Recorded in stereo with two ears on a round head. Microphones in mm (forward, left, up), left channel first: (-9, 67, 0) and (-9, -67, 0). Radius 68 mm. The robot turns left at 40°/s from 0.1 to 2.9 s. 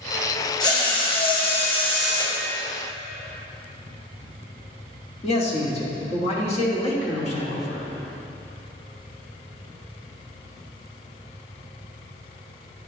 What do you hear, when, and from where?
0.6 s a drill: 135° left, 1.0 m; by 2.4 s 65° left, 1.0 m
5.2 s a man speaking: 45° left (ahead or behind), 1.2 m